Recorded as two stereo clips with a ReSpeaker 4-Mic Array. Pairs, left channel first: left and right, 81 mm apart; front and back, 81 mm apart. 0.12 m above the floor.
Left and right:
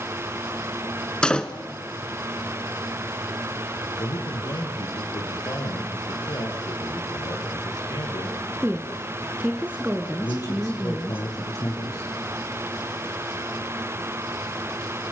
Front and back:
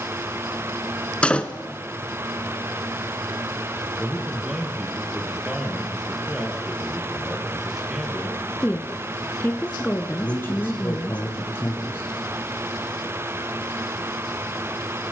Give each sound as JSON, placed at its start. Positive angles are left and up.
{"t": 1.2, "sound": "a door slam", "azimuth_deg": 40, "distance_m": 0.7}
{"t": 4.0, "sound": "a man speaking", "azimuth_deg": 95, "distance_m": 3.0}
{"t": 8.6, "sound": "a woman speaking", "azimuth_deg": -50, "distance_m": 1.3}
{"t": 10.2, "sound": "a man speaking", "azimuth_deg": 60, "distance_m": 4.0}